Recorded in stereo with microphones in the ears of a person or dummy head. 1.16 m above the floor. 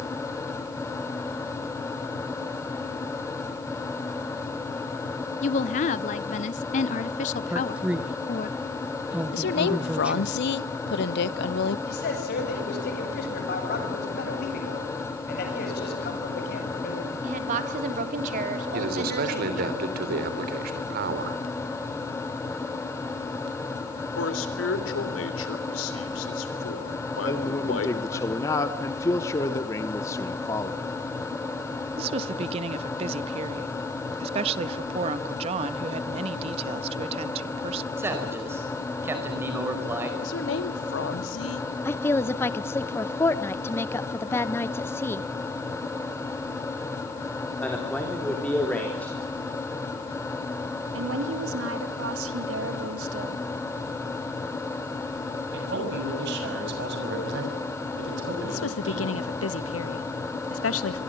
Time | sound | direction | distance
5.4 | a woman speaking | 35° left (ahead or behind) | 0.5 m
7.5 | a man speaking | 10° right (ahead or behind) | 0.8 m
9.3 | a woman speaking | 70° left (ahead or behind) | 1.1 m
11.9 | a man speaking | 65° left (ahead or behind) | 8 m
17.2 | a woman speaking | 45° right (ahead or behind) | 3 m
18.7 | a man speaking | 55° right (ahead or behind) | 3 m
24.1 | a man speaking | 85° left | 3 m
27.2 | a man speaking | 20° left (ahead or behind) | 0.9 m
32.0 | a woman speaking | 35° right (ahead or behind) | 1.2 m
38.0 | a man speaking | 15° right (ahead or behind) | 4.5 m
40.2 | a woman speaking | 75° left (ahead or behind) | 2 m
41.9 | a woman speaking | 15° left (ahead or behind) | 0.6 m
47.6 | a man speaking | 10° left (ahead or behind) | 3.5 m
50.9 | a woman speaking | 80° right | 2.5 m
55.5 | a man speaking | 70° right (ahead or behind) | 6.5 m
58.5 | a woman speaking | 75° left (ahead or behind) | 1.4 m